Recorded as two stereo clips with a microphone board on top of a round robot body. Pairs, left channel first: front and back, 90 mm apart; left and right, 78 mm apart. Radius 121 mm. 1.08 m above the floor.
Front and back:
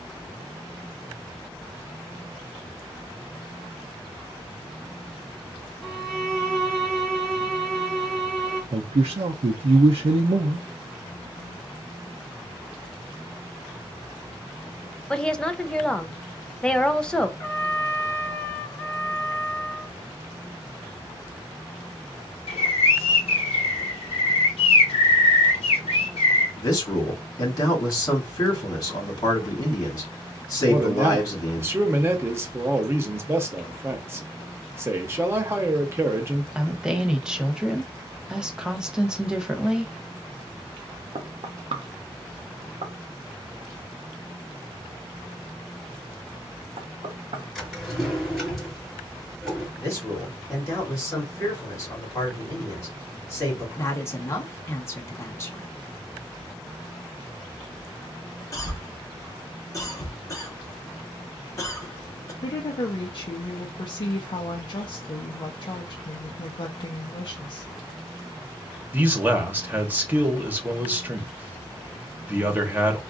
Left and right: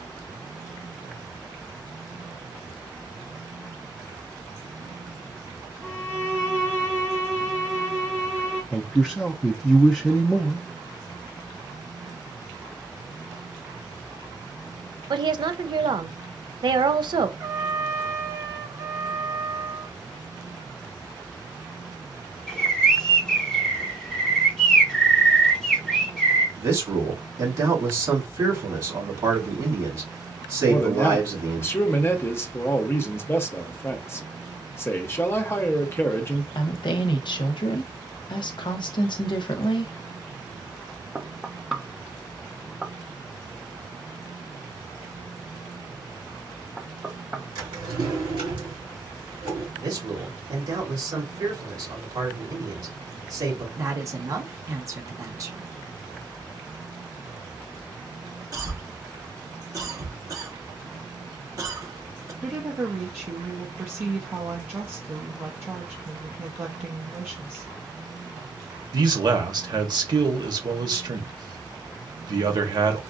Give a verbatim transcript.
Help yourself if you wish any more. But he has not been here long. They are all so. This rule had doubtless some fearfulness on the part of the Indians, save the lives of the Indians. Monsieur Manette is, for all reasons, best out of France. Say, shall I hire a carriage and... Haven't they any children? Asked Constance indifferently. This rule had doubtless some fearfulness on the part of the Indians, save the... That is enough, answered the bachelor. Could it ever reach you, you will perceive how unjustly you have charged me with neglecting your wishes. These last had skill as well as strength. The other had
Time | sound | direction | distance
5.8 | a violin | 55° right | 0.8 m
8.7 | a man speaking | 175° left | 0.6 m
15.1 | a woman speaking | 80° right | 0.6 m
17.4 | a trumpet | 55° right | 1.2 m
22.5 | a bird | 5° left | 0.8 m
26.6 | a man speaking | 45° right | 2 m
30.7 | a man speaking | 135° left | 0.8 m
36.5 | a woman speaking | 100° left | 0.8 m
41.1 | knocking | 175° right | 0.6 m
47.5 | a drawer | 85° right | 3 m
49.8 | a man speaking | 55° right | 2.5 m
53.8 | a woman speaking | 55° right | 0.9 m
58.5 | a cough | 50° right | 1.3 m
62.4 | a woman speaking | 25° right | 0.8 m
68.9 | a man speaking | 110° right | 1.2 m